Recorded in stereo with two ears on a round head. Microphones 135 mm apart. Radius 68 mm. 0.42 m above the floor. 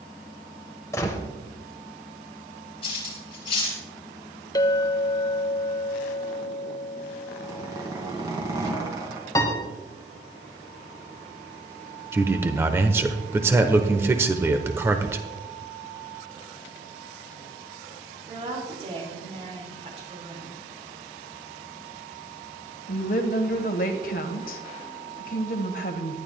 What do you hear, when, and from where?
0.9 s a gunshot: 20° left (ahead or behind), 1.4 m
2.8 s cutlery clinking: 40° left (ahead or behind), 4.5 m
4.5 s a clink: 25° left (ahead or behind), 0.8 m
7.3 s a zipper: 25° right (ahead or behind), 3 m
9.3 s a piano: 25° left (ahead or behind), 1.9 m
12.1 s a man speaking: 15° right (ahead or behind), 1.0 m
18.3 s a woman speaking: 40° right (ahead or behind), 5 m
22.9 s a woman speaking: 60° left (ahead or behind), 1.5 m